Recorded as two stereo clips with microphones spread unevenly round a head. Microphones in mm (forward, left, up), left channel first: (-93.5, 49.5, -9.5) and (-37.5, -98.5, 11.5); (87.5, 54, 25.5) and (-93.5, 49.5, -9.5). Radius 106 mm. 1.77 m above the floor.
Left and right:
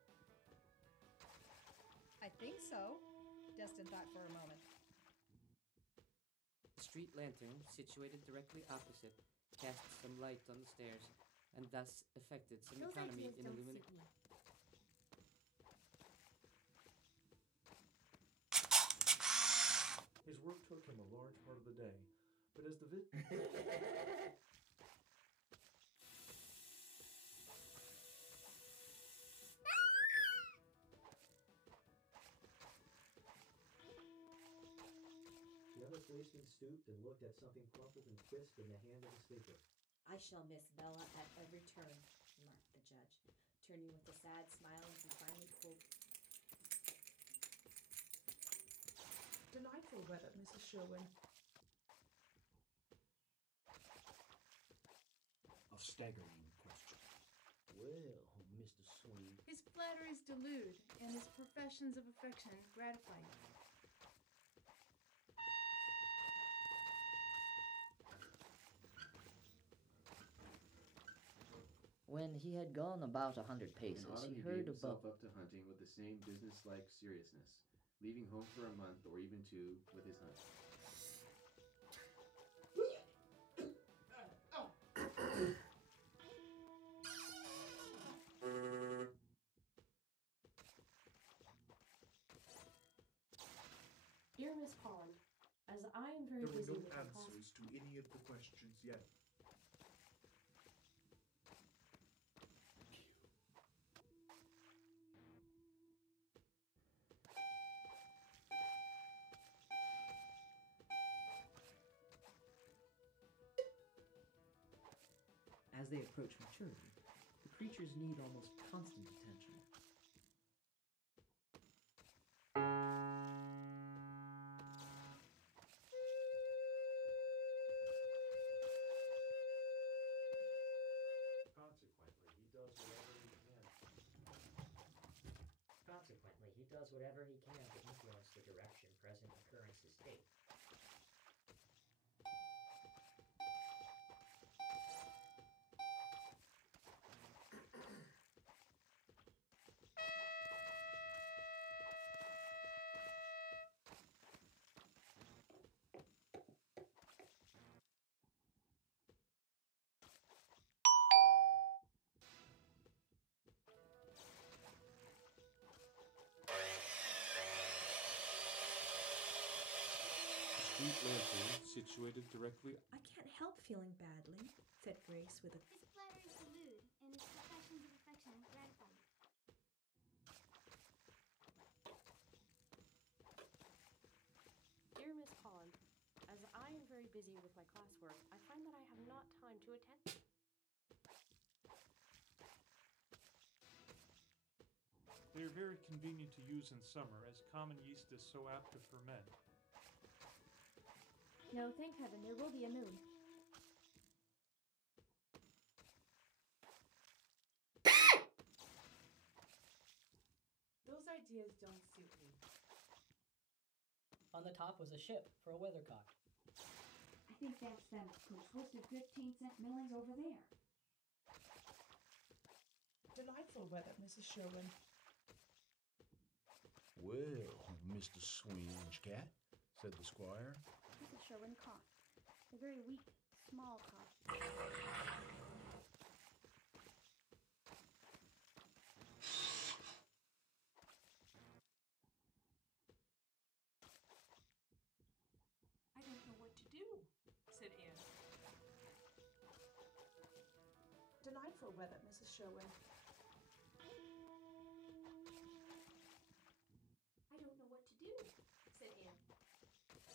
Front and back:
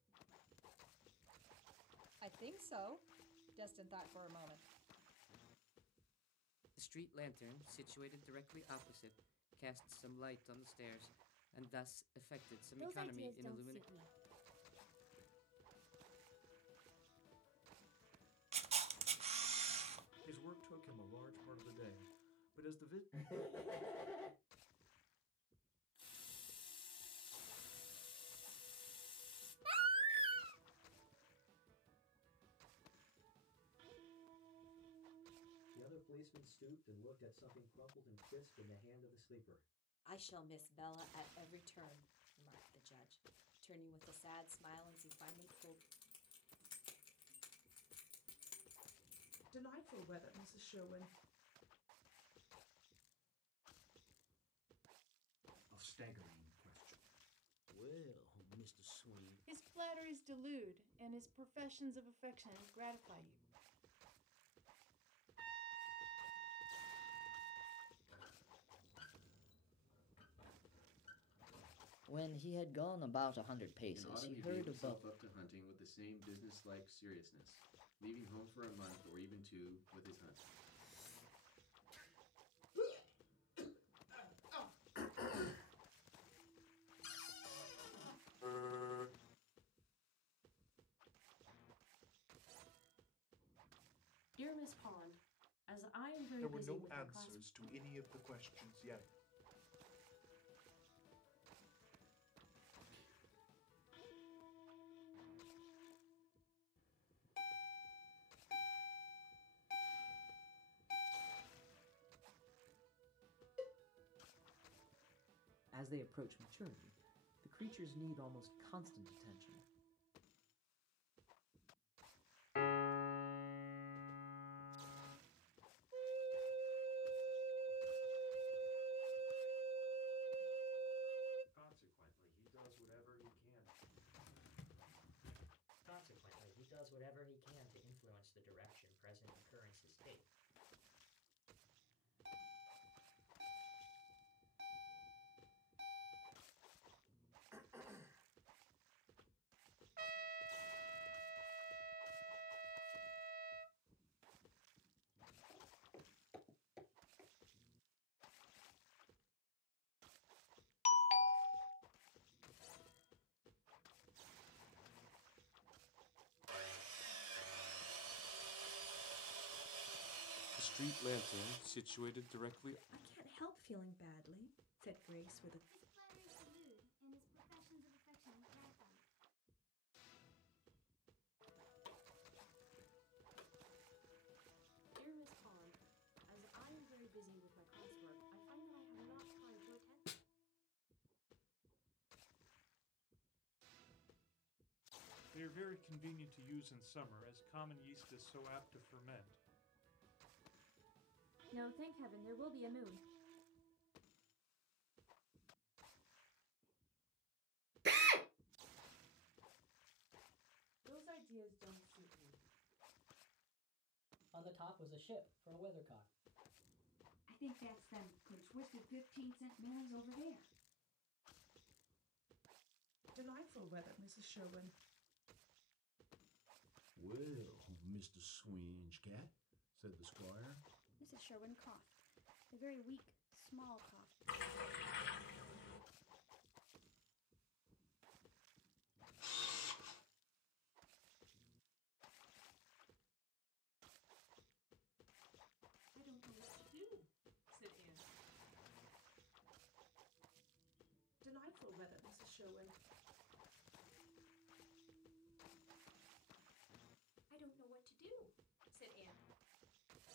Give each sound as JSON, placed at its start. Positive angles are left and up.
{"t": 2.2, "sound": "a woman speaking", "azimuth_deg": 125, "distance_m": 0.8}
{"t": 6.8, "sound": "a man speaking", "azimuth_deg": -20, "distance_m": 0.6}
{"t": 12.8, "sound": "a woman speaking", "azimuth_deg": 125, "distance_m": 0.7}
{"t": 18.5, "sound": "a camera shutter", "azimuth_deg": -135, "distance_m": 0.6}
{"t": 20.3, "sound": "a man speaking", "azimuth_deg": 0, "distance_m": 1.5}
{"t": 23.1, "sound": "laughter", "azimuth_deg": -75, "distance_m": 1.7}
{"t": 25.9, "sound": "a running tap", "azimuth_deg": 50, "distance_m": 1.1}
{"t": 29.6, "sound": "a baby crying", "azimuth_deg": 120, "distance_m": 0.9}
{"t": 35.8, "sound": "a man speaking", "azimuth_deg": 30, "distance_m": 5.5}
{"t": 40.0, "sound": "a woman speaking", "azimuth_deg": 50, "distance_m": 1.4}
{"t": 44.8, "sound": "keys jangling", "azimuth_deg": -60, "distance_m": 1.7}
{"t": 49.5, "sound": "a woman speaking", "azimuth_deg": -30, "distance_m": 1.5}
{"t": 55.7, "sound": "a man speaking", "azimuth_deg": 160, "distance_m": 3.5}
{"t": 57.7, "sound": "a man speaking", "azimuth_deg": 15, "distance_m": 0.9}
{"t": 59.5, "sound": "a woman speaking", "azimuth_deg": 130, "distance_m": 1.2}
{"t": 65.4, "sound": "a trumpet", "azimuth_deg": 160, "distance_m": 3.5}
{"t": 68.1, "sound": "a squeak", "azimuth_deg": -45, "distance_m": 3.0}
{"t": 72.1, "sound": "a man speaking", "azimuth_deg": 15, "distance_m": 0.6}
{"t": 73.9, "sound": "a man speaking", "azimuth_deg": 30, "distance_m": 3.5}
{"t": 80.8, "sound": "breathing", "azimuth_deg": -70, "distance_m": 1.3}
{"t": 82.8, "sound": "a shout", "azimuth_deg": 10, "distance_m": 5.5}
{"t": 85.0, "sound": "throat clearing", "azimuth_deg": -25, "distance_m": 3.5}
{"t": 87.0, "sound": "a cupboard door", "azimuth_deg": -20, "distance_m": 3.0}
{"t": 88.4, "sound": "typing on a keyboard", "azimuth_deg": -50, "distance_m": 2.0}
{"t": 94.4, "sound": "a woman speaking", "azimuth_deg": 5, "distance_m": 2.5}
{"t": 96.4, "sound": "a man speaking", "azimuth_deg": 80, "distance_m": 1.9}
{"t": 102.9, "sound": "whispering", "azimuth_deg": 160, "distance_m": 3.0}
{"t": 106.8, "sound": "a bell", "azimuth_deg": 30, "distance_m": 3.0}
{"t": 113.6, "sound": "a cowbell", "azimuth_deg": -90, "distance_m": 1.6}
{"t": 115.7, "sound": "a man speaking", "azimuth_deg": 110, "distance_m": 0.8}
{"t": 122.5, "sound": "a piano", "azimuth_deg": -5, "distance_m": 2.5}
{"t": 125.9, "sound": "a flute", "azimuth_deg": 120, "distance_m": 0.5}
{"t": 131.5, "sound": "a man speaking", "azimuth_deg": 15, "distance_m": 5.0}
{"t": 133.8, "sound": "a cupboard door", "azimuth_deg": -25, "distance_m": 0.8}
{"t": 135.8, "sound": "a man speaking", "azimuth_deg": -10, "distance_m": 6.0}
{"t": 141.7, "sound": "a bell", "azimuth_deg": 170, "distance_m": 2.5}
{"t": 147.5, "sound": "throat clearing", "azimuth_deg": 100, "distance_m": 1.6}
{"t": 150.0, "sound": "a trumpet", "azimuth_deg": 140, "distance_m": 0.5}
{"t": 155.5, "sound": "footsteps", "azimuth_deg": 20, "distance_m": 2.0}
{"t": 160.8, "sound": "a doorbell", "azimuth_deg": -60, "distance_m": 0.5}
{"t": 166.5, "sound": "sawing", "azimuth_deg": -150, "distance_m": 2.0}
{"t": 170.6, "sound": "a man speaking", "azimuth_deg": 50, "distance_m": 0.7}
{"t": 172.9, "sound": "a woman speaking", "azimuth_deg": -40, "distance_m": 1.1}
{"t": 175.7, "sound": "a woman speaking", "azimuth_deg": -155, "distance_m": 3.5}
{"t": 181.8, "sound": "chopping", "azimuth_deg": 5, "distance_m": 6.0}
{"t": 185.0, "sound": "a woman speaking", "azimuth_deg": -145, "distance_m": 1.3}
{"t": 190.1, "sound": "a snare drum", "azimuth_deg": -20, "distance_m": 0.6}
{"t": 195.3, "sound": "a man speaking", "azimuth_deg": -30, "distance_m": 0.9}
{"t": 201.5, "sound": "a woman speaking", "azimuth_deg": 150, "distance_m": 0.8}
{"t": 207.8, "sound": "a drill", "azimuth_deg": -130, "distance_m": 1.5}
{"t": 210.9, "sound": "a woman speaking", "azimuth_deg": -110, "distance_m": 2.0}
{"t": 214.3, "sound": "a man speaking", "azimuth_deg": -110, "distance_m": 2.5}
{"t": 217.3, "sound": "a woman speaking", "azimuth_deg": 30, "distance_m": 3.0}
{"t": 223.2, "sound": "a woman speaking", "azimuth_deg": 155, "distance_m": 2.0}
{"t": 227.0, "sound": "a man speaking", "azimuth_deg": -165, "distance_m": 1.2}
{"t": 231.0, "sound": "a woman speaking", "azimuth_deg": 0, "distance_m": 0.8}
{"t": 234.3, "sound": "a splash", "azimuth_deg": 25, "distance_m": 6.5}
{"t": 239.2, "sound": "a camera shutter", "azimuth_deg": -15, "distance_m": 4.0}
{"t": 245.9, "sound": "a woman speaking", "azimuth_deg": -160, "distance_m": 4.5}
{"t": 251.2, "sound": "a woman speaking", "azimuth_deg": 180, "distance_m": 4.0}
{"t": 257.3, "sound": "a woman speaking", "azimuth_deg": 35, "distance_m": 3.5}